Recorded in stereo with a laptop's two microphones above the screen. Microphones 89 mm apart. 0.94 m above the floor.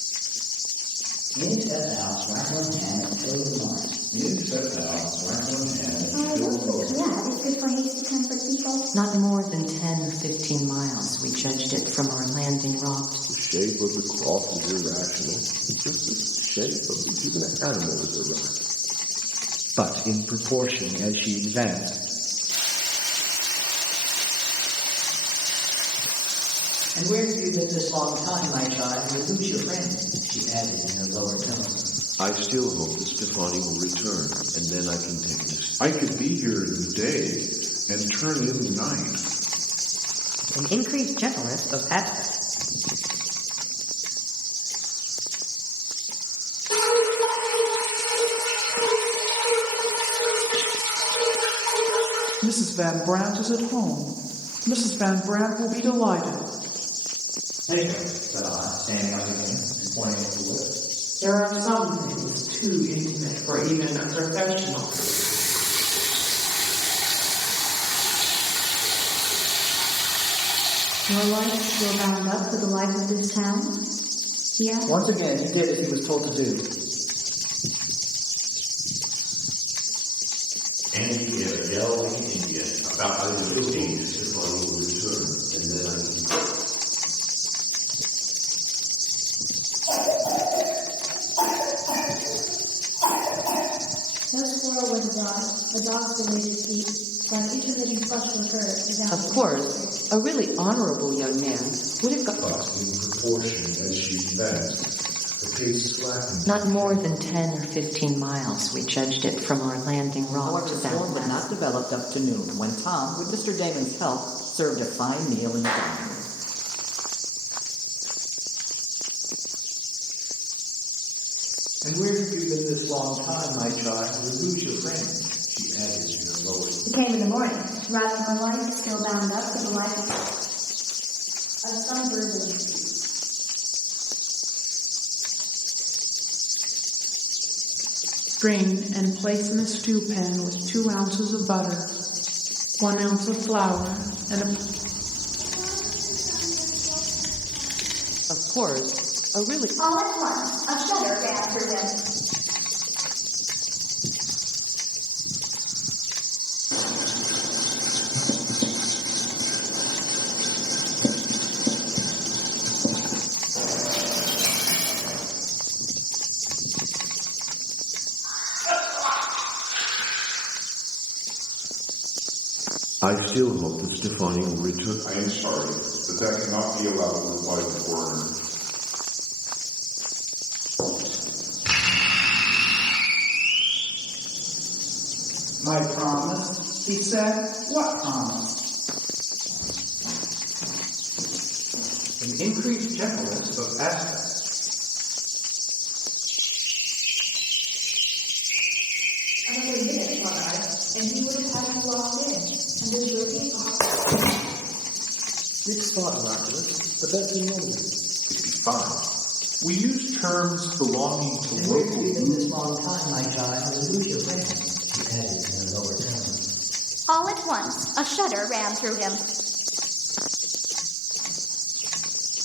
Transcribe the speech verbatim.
New step out, right one hand, and fill the mark. New step out, right one hand, and fill the mark. Yeah, it's good for hasty comfort people. Not more than ten or fifteen miles, we judged it from our landing rock. The shape of the cross is irrational, just as the shape of the human animal is irrational. But in proportion as she advanced. And where have you been this long time, my child? Who's your friend? She added in her lower tone. I still hope that Stefani will return, and then I can take this. I could be here in the day and turn in the night. An increased gentleness of aspect. Missus Van Brandt is at home. Missus Van Brandt will be delighted. There you go, said I, standing up again and pointing at the lips. There are some things too intimate for even a professional. Your life still bound up with the life of this town? He asked. Once again, he did as he was told to do. And he uh, yelled in India about how the looking to Stefani will return, and then I can. The dogs related feet, but intermittent flush occurred. Of course, a really honorable young man would have got. But in proportion as she advanced, the pace slackened. Not more than ten or fifteen miles, we judged it from our landing rock to that. However, the storm had not developed up to noon when Tom, with Mister Damon's help, served a fine meal in the dining room. And where have you been this long time, my child? Who's your friend? She added in her lowest. He came in the morning. Rather my life still bound up with the life of some burden. Strain and place in a stew pan with two ounces of butter, one ounce of flour, and a... Of course, a really... All at once, a shudder ran through him. I still hope that Stefani will return. I am sorry, but that cannot be allowed by the coroner. My promise, he said. What promise? An increased gentleness of aspect. Another minute, thought I, and he would have had me locked in. And there's really Dick's thought miraculous, but that's the moment. fifty-five. We use terms belonging to and local... And we've been this long time, my child, and who's your friend? She added in her lower tone. All at once, a shudder ran through him.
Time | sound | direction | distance
1.4 | a man speaking | 65° left (ahead or behind) | 2.5 m
4.1 | a man speaking | 30° left (ahead or behind) | 1.8 m
6.1 | a woman speaking | 30° right (ahead or behind) | 1.3 m
8.9 | a woman speaking | 5° left (ahead or behind) | 0.9 m
13.3 | a man speaking | 35° right (ahead or behind) | 0.5 m
19.8 | a man speaking | 15° right (ahead or behind) | 0.5 m
22.5 | frying | 55° right (ahead or behind) | 2.0 m
26.9 | a man speaking | 10° right (ahead or behind) | 1.9 m
32.2 | a man speaking | 15° right (ahead or behind) | 0.9 m
35.8 | a man speaking | 15° right (ahead or behind) | 0.8 m
40.5 | a man speaking | 15° right (ahead or behind) | 0.7 m
46.7 | dripping | 65° left (ahead or behind) | 3.5 m
52.4 | a woman speaking | 5° left (ahead or behind) | 0.7 m
57.7 | a man speaking | 60° left (ahead or behind) | 2.5 m
61.2 | a woman speaking | 20° right (ahead or behind) | 3 m
64.9 | a running tap | centre (ahead or behind) | 1.2 m
71.1 | a woman speaking | 5° left (ahead or behind) | 1.0 m
74.9 | a man speaking | 50° left (ahead or behind) | 0.8 m
80.9 | a man speaking | 20° left (ahead or behind) | 3 m
83.2 | a man speaking | 50° left (ahead or behind) | 3.5 m
86.2 | a microwave | 5° right (ahead or behind) | 0.9 m
89.8 | a cough | 85° left | 4 m
94.3 | a woman speaking | 55° right (ahead or behind) | 1.2 m
99.1 | a woman speaking | 5° left (ahead or behind) | 0.6 m
102.4 | a man speaking | 70° left (ahead or behind) | 2.5 m
106.5 | a woman speaking | 10° right (ahead or behind) | 0.6 m
110.5 | a man speaking | 60° left (ahead or behind) | 0.6 m
115.6 | a clap | 55° right (ahead or behind) | 1.8 m
121.8 | a man speaking | 30° left (ahead or behind) | 1.2 m
126.9 | a woman speaking | 30° left (ahead or behind) | 1.1 m
128.2 | a woman speaking | 40° right (ahead or behind) | 1.7 m
130.1 | a gunshot | 20° left (ahead or behind) | 0.9 m
131.6 | a woman speaking | 25° left (ahead or behind) | 3.5 m
138.4 | a woman speaking | 5° right (ahead or behind) | 0.7 m
143.6 | a child speaking | centre (ahead or behind) | 1.3 m
148.3 | a woman speaking | 5° right (ahead or behind) | 0.6 m
149.8 | a woman speaking | 30° right (ahead or behind) | 4 m
156.7 | scissors | 50° left (ahead or behind) | 0.6 m
163.6 | a dropped coin | 40° left (ahead or behind) | 2.5 m
168.2 | a cough | 75° right (ahead or behind) | 2.5 m
173.0 | a man speaking | 25° right (ahead or behind) | 0.7 m
175.0 | a man speaking | 65° right (ahead or behind) | 2.0 m
180.8 | writing | 10° right (ahead or behind) | 1.1 m
185.6 | a woman speaking | 40° right (ahead or behind) | 3 m
189.5 | footsteps | 70° left (ahead or behind) | 4 m
192.2 | a man speaking | 55° right (ahead or behind) | 1.5 m
196.3 | a bird | 35° left (ahead or behind) | 1.1 m
199.5 | a woman speaking | 70° right (ahead or behind) | 2.5 m
203.8 | writing | 35° left (ahead or behind) | 1.6 m
205.7 | a man speaking | 40° right (ahead or behind) | 1.0 m
208.3 | a man speaking | 5° right (ahead or behind) | 1.2 m
211.5 | a man speaking | 50° right (ahead or behind) | 3 m
217.1 | a woman speaking | centre (ahead or behind) | 0.6 m